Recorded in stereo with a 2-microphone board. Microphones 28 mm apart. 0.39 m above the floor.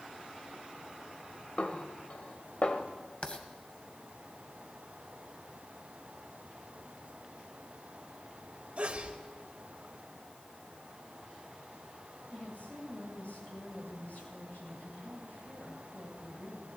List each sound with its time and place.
1.6 s a snare drum: 50° left (ahead or behind), 1.2 m
3.2 s writing: 40° left (ahead or behind), 1.5 m
8.8 s a sneeze: 50° right (ahead or behind), 1.8 m
12.3 s a woman speaking: 80° left, 9.5 m